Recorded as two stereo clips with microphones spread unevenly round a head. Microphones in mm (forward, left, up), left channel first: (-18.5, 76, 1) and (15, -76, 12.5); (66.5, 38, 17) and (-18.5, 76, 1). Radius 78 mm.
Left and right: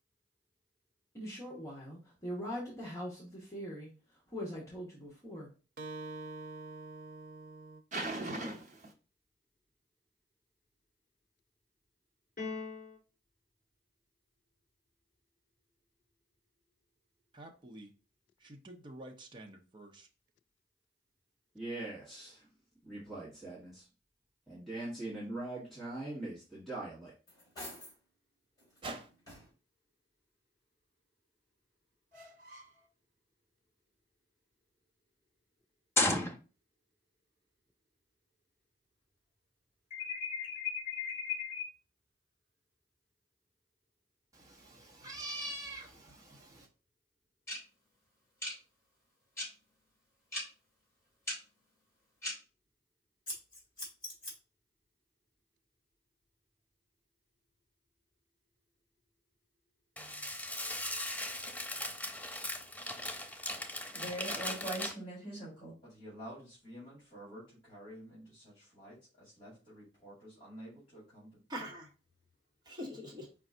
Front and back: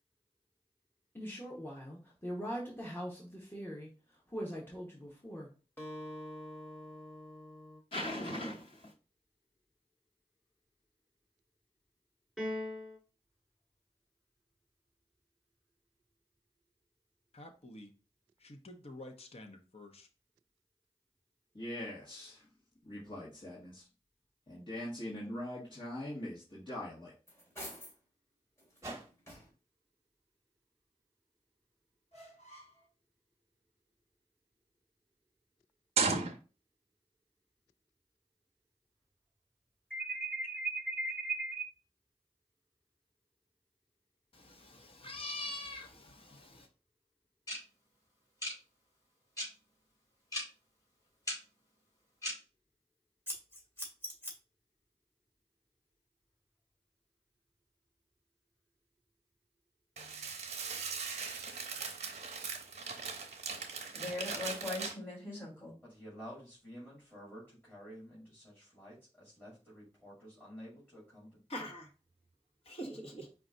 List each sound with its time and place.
1.1 s a woman speaking: 45° left, 1.0 m
5.8 s a guitar: 100° right, 0.6 m
7.9 s a zipper: 40° right, 0.8 m
12.4 s a piano: 60° left, 2 m
17.3 s a man speaking: 15° right, 0.7 m
21.6 s a man speaking: 15° left, 1.4 m
27.3 s cutlery clinking: 35° left, 2.5 m
28.8 s a whoosh: 140° right, 0.5 m
32.1 s a squeak: 35° right, 1.2 m
36.0 s a gunshot: straight behind, 0.5 m
39.9 s an alarm: 55° left, 2.5 m
44.3 s a cat meowing: 10° right, 0.8 m
47.5 s ticking: 30° left, 3 m
53.3 s scissors: 40° left, 2.5 m
60.0 s dishes clattering: 175° right, 0.6 m
63.9 s a woman speaking: 45° left, 3 m
65.8 s a man speaking: 45° left, 2.5 m
71.5 s laughter: 10° right, 1.1 m